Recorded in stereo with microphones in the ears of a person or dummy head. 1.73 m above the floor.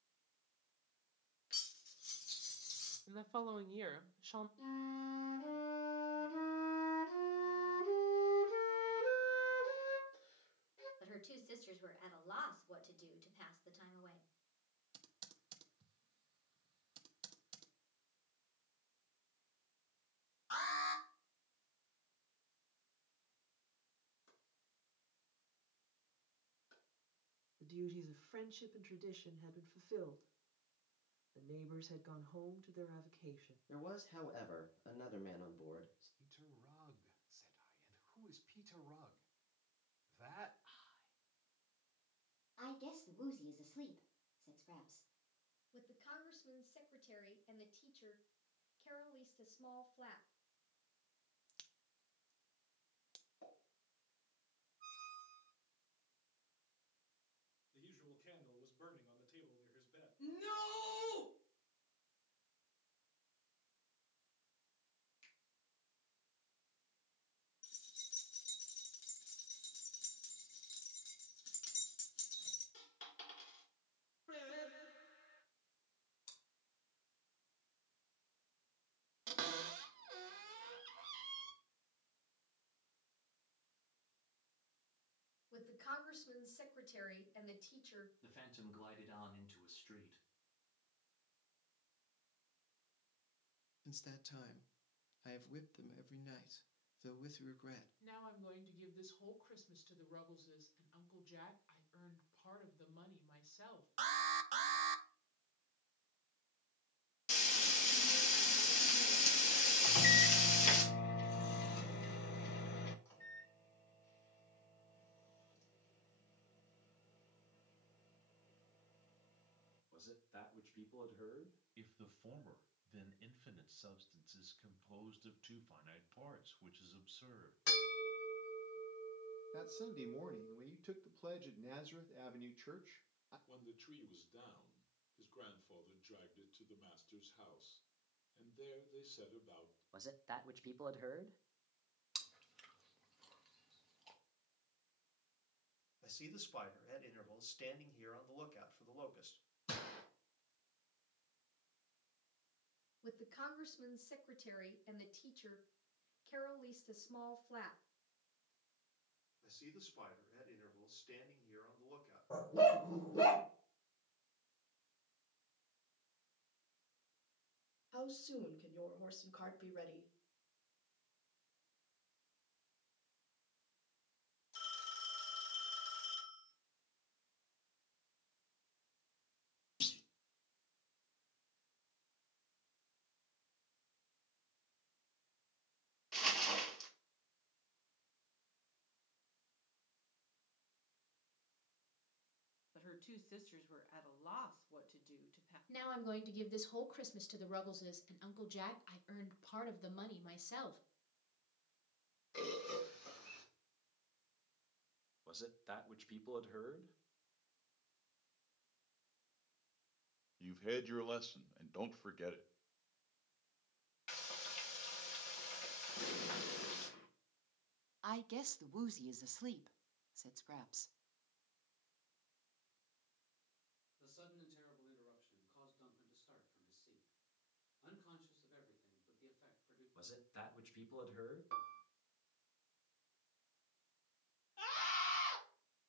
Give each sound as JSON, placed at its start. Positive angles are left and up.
{"t": 1.5, "sound": "cutlery clinking", "side_deg": 55, "distance_m": 2.0}
{"t": 3.1, "sound": "a woman speaking", "side_deg": -30, "distance_m": 0.6}
{"t": 4.6, "sound": "a flute", "side_deg": 40, "distance_m": 2.5}
{"t": 11.0, "sound": "a woman speaking", "side_deg": 45, "distance_m": 3.0}
{"t": 14.9, "sound": "typing on a keyboard", "side_deg": -30, "distance_m": 0.7}
{"t": 20.5, "sound": "an alarm", "side_deg": 75, "distance_m": 4.0}
{"t": 24.3, "sound": "chopping", "side_deg": 80, "distance_m": 4.0}
{"t": 27.6, "sound": "a woman speaking", "side_deg": -65, "distance_m": 0.8}
{"t": 33.7, "sound": "a man speaking", "side_deg": 45, "distance_m": 0.9}
{"t": 36.2, "sound": "a man speaking", "side_deg": -15, "distance_m": 1.2}
{"t": 40.6, "sound": "whispering", "side_deg": -5, "distance_m": 1.1}
{"t": 42.6, "sound": "a woman speaking", "side_deg": 30, "distance_m": 1.7}
{"t": 45.7, "sound": "a woman speaking", "side_deg": 35, "distance_m": 1.7}
{"t": 51.5, "sound": "a crack", "side_deg": 5, "distance_m": 0.5}
{"t": 53.4, "sound": "a pop", "side_deg": 90, "distance_m": 2.5}
{"t": 54.8, "sound": "a squeak", "side_deg": -50, "distance_m": 1.6}
{"t": 57.7, "sound": "a man speaking", "side_deg": 55, "distance_m": 4.0}
{"t": 60.2, "sound": "a shout", "side_deg": 65, "distance_m": 3.5}
{"t": 65.2, "sound": "a finger snap", "side_deg": 40, "distance_m": 4.0}
{"t": 67.6, "sound": "keys jangling", "side_deg": 70, "distance_m": 2.5}
{"t": 72.7, "sound": "a dropped coin", "side_deg": 40, "distance_m": 3.0}
{"t": 74.3, "sound": "singing", "side_deg": 70, "distance_m": 2.0}
{"t": 76.3, "sound": "chewing", "side_deg": 55, "distance_m": 1.9}
{"t": 79.3, "sound": "a cupboard door", "side_deg": -50, "distance_m": 1.3}
{"t": 85.5, "sound": "a woman speaking", "side_deg": 70, "distance_m": 5.0}
{"t": 88.2, "sound": "a man speaking", "side_deg": 40, "distance_m": 2.0}
{"t": 93.8, "sound": "a man speaking", "side_deg": 60, "distance_m": 0.7}
{"t": 98.0, "sound": "a woman speaking", "side_deg": 75, "distance_m": 1.5}
{"t": 104.0, "sound": "an alarm", "side_deg": -40, "distance_m": 0.6}
{"t": 107.3, "sound": "frying", "side_deg": 40, "distance_m": 1.8}
{"t": 109.8, "sound": "a microwave", "side_deg": 60, "distance_m": 0.8}
{"t": 113.0, "sound": "a microwave", "side_deg": 15, "distance_m": 1.8}
{"t": 119.9, "sound": "a man speaking", "side_deg": 75, "distance_m": 3.0}
{"t": 121.8, "sound": "a man speaking", "side_deg": -40, "distance_m": 0.9}
{"t": 127.7, "sound": "a bell", "side_deg": 65, "distance_m": 5.0}
{"t": 129.5, "sound": "a man speaking", "side_deg": -10, "distance_m": 0.9}
{"t": 133.5, "sound": "a man speaking", "side_deg": 35, "distance_m": 2.0}
{"t": 139.9, "sound": "a man speaking", "side_deg": -25, "distance_m": 0.6}
{"t": 142.2, "sound": "chewing", "side_deg": 0, "distance_m": 1.1}
{"t": 146.0, "sound": "a man speaking", "side_deg": 45, "distance_m": 2.0}
{"t": 149.7, "sound": "a gunshot", "side_deg": 40, "distance_m": 4.0}
{"t": 153.0, "sound": "a woman speaking", "side_deg": 55, "distance_m": 1.7}
{"t": 159.4, "sound": "a man speaking", "side_deg": 55, "distance_m": 3.5}
{"t": 162.3, "sound": "a dog barking", "side_deg": 30, "distance_m": 2.5}
{"t": 167.9, "sound": "a woman speaking", "side_deg": 75, "distance_m": 3.0}
{"t": 174.5, "sound": "a phone ringing", "side_deg": 65, "distance_m": 3.0}
{"t": 179.8, "sound": "a clunk", "side_deg": 30, "distance_m": 0.6}
{"t": 186.1, "sound": "crumpling", "side_deg": 5, "distance_m": 1.4}
{"t": 192.8, "sound": "a woman speaking", "side_deg": 45, "distance_m": 0.9}
{"t": 195.7, "sound": "a woman speaking", "side_deg": 60, "distance_m": 1.2}
{"t": 202.3, "sound": "a bird", "side_deg": 60, "distance_m": 3.0}
{"t": 205.3, "sound": "a man speaking", "side_deg": 0, "distance_m": 1.1}
{"t": 210.4, "sound": "a man speaking", "side_deg": 5, "distance_m": 0.7}
{"t": 214.1, "sound": "frying", "side_deg": 45, "distance_m": 1.9}
{"t": 215.9, "sound": "an explosion", "side_deg": 60, "distance_m": 1.0}
{"t": 218.0, "sound": "a woman speaking", "side_deg": -70, "distance_m": 0.5}
{"t": 224.0, "sound": "a man speaking", "side_deg": 55, "distance_m": 5.5}
{"t": 229.9, "sound": "a man speaking", "side_deg": 85, "distance_m": 3.0}
{"t": 231.5, "sound": "a piano", "side_deg": -60, "distance_m": 0.7}
{"t": 234.6, "sound": "a scream", "side_deg": 50, "distance_m": 2.5}